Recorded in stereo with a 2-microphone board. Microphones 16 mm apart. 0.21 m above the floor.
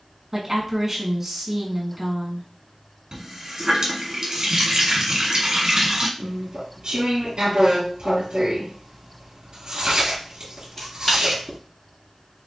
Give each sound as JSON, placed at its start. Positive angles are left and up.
{"t": 0.3, "sound": "a woman speaking", "side_deg": -30, "distance_m": 1.9}
{"t": 3.1, "sound": "a running tap", "side_deg": -50, "distance_m": 1.5}
{"t": 6.2, "sound": "chewing", "side_deg": -70, "distance_m": 2.5}
{"t": 10.8, "sound": "a camera shutter", "side_deg": 30, "distance_m": 1.8}